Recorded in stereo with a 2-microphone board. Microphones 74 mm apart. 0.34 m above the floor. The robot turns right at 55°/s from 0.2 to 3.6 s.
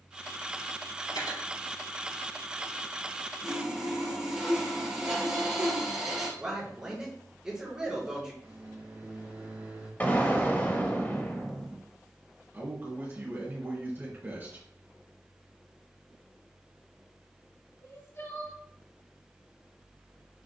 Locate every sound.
1.1 s cutlery clinking: 80° left, 4 m; by 1.5 s 75° left (ahead or behind), 4 m
3.4 s sawing: 5° right (ahead or behind), 3 m; by 6.3 s 15° right (ahead or behind), 3 m
6.4 s a man speaking: 10° right (ahead or behind), 4 m
8.4 s a microwave: 30° right (ahead or behind), 3 m
10.0 s an explosion: 25° left (ahead or behind), 1.5 m
12.5 s a man speaking: 30° right (ahead or behind), 3.5 m
17.8 s crying: 35° left (ahead or behind), 3 m